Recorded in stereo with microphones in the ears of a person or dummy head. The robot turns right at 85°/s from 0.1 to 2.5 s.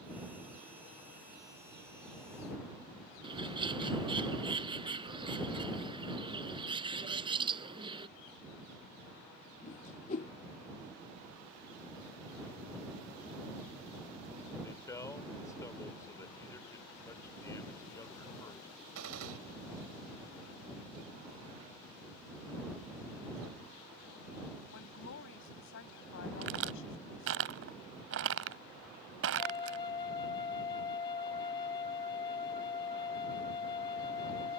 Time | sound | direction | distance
3.2 | a bird | 25° right (ahead or behind) | ?
9.6 | a whoosh | 40° left (ahead or behind) | ?
14.6 | a man speaking | 15° left (ahead or behind) | ?
18.9 | a gunshot | 75° right (ahead or behind) | ?
24.7 | a woman speaking | 65° left (ahead or behind) | ?
26.4 | a crack | 70° right (ahead or behind) | ?
29.4 | a flute | 25° left (ahead or behind) | ?